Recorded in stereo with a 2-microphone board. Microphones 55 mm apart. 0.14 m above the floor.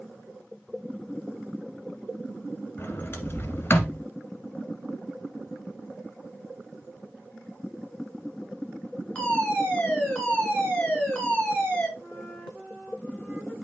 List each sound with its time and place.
2.8 s a sliding door: 40° left (ahead or behind), 1.6 m
9.2 s a fire alarm: 20° left (ahead or behind), 3 m
12.0 s a flute: 25° left (ahead or behind), 3.5 m